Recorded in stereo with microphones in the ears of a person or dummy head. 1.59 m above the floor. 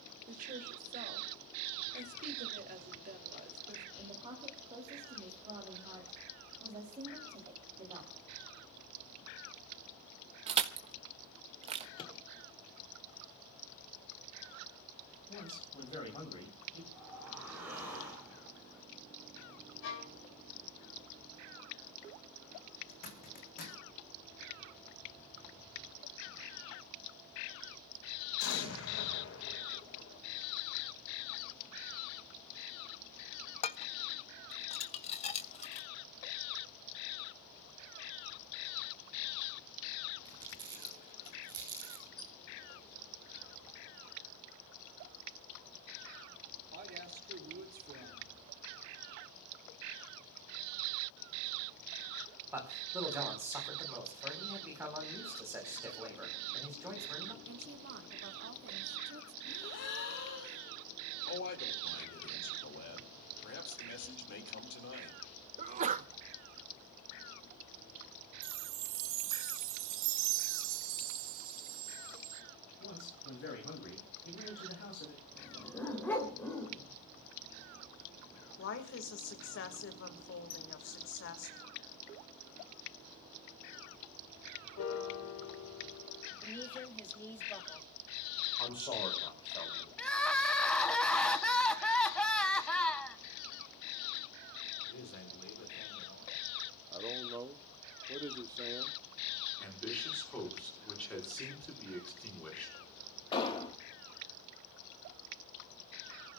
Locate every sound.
0.3 s a woman speaking: 50° right (ahead or behind), 3 m
4.0 s a woman speaking: 25° right (ahead or behind), 3.5 m
10.5 s crushing: 35° right (ahead or behind), 1.3 m
12.0 s a microwave: 30° left (ahead or behind), 0.9 m
15.3 s a man speaking: 25° left (ahead or behind), 7 m
16.9 s a whoosh: 5° right (ahead or behind), 8 m
19.8 s a violin: 65° left (ahead or behind), 4 m
22.9 s a zipper: 45° left (ahead or behind), 4 m
28.4 s an explosion: 65° left (ahead or behind), 2 m
33.6 s dishes clattering: 35° left (ahead or behind), 1.1 m
40.2 s crumpling: 20° right (ahead or behind), 5.5 m
42.2 s a squeak: 20° left (ahead or behind), 0.8 m
46.7 s a woman speaking: 50° right (ahead or behind), 4 m
52.5 s a man speaking: 10° right (ahead or behind), 5 m
57.5 s a woman speaking: 65° right (ahead or behind), 1.5 m
59.4 s a gasp: 85° left, 8.5 m
61.3 s a man speaking: 70° left (ahead or behind), 7.5 m
65.6 s a sneeze: 35° right (ahead or behind), 0.8 m
68.4 s a chime: 65° right (ahead or behind), 0.8 m
72.8 s a man speaking: 60° left (ahead or behind), 3.5 m
75.3 s a dog barking: 10° left (ahead or behind), 3 m
78.6 s a woman speaking: 60° left (ahead or behind), 2 m
80.5 s a squeak: 70° left (ahead or behind), 4.5 m
84.8 s a piano: 85° left, 2.0 m
86.4 s a woman speaking: 15° left (ahead or behind), 3 m
88.6 s a man speaking: 20° left (ahead or behind), 5 m
90.0 s crying: 5° left (ahead or behind), 1.0 m
94.8 s a man speaking: 60° left (ahead or behind), 4.5 m
96.9 s a man speaking: 20° right (ahead or behind), 1.1 m
99.6 s a man speaking: 5° left (ahead or behind), 5.5 m
103.3 s an explosion: 30° left (ahead or behind), 1.7 m